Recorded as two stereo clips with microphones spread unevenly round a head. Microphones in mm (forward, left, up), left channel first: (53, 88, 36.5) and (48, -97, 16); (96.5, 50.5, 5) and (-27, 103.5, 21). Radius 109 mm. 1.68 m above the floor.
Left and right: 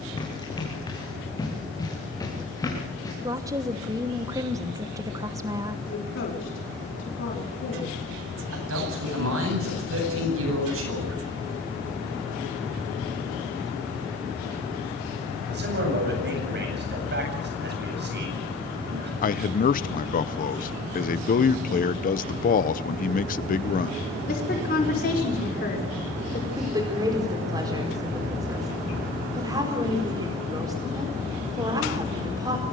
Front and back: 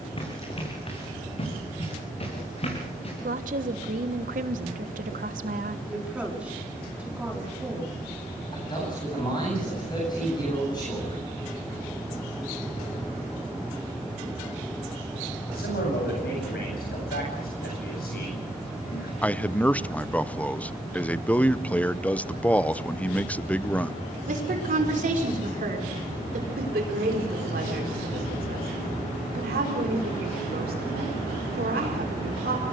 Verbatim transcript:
Blotches of green and crimson drifted across my eye. The approach took on a form. Adults with the minds of thirteen-year-old children. Several of the victories are practiced to be seen. I had nursed my buffaloes, as a billiard player does the balls when he makes a big run. Whispered conversations we heard. It could be great with pleasure. But how do we worse than that? For I have been taught.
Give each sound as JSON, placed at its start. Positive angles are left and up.
{"t": 0.2, "sound": "running footsteps", "azimuth_deg": 25, "distance_m": 6.0}
{"t": 3.2, "sound": "a woman speaking", "azimuth_deg": -170, "distance_m": 1.1}
{"t": 5.9, "sound": "a woman speaking", "azimuth_deg": 75, "distance_m": 5.0}
{"t": 8.5, "sound": "a man speaking", "azimuth_deg": -95, "distance_m": 9.0}
{"t": 15.5, "sound": "a man speaking", "azimuth_deg": -65, "distance_m": 8.0}
{"t": 19.2, "sound": "a man speaking", "azimuth_deg": 60, "distance_m": 0.8}
{"t": 24.3, "sound": "a woman speaking", "azimuth_deg": 140, "distance_m": 5.5}
{"t": 26.6, "sound": "a woman speaking", "azimuth_deg": -165, "distance_m": 4.0}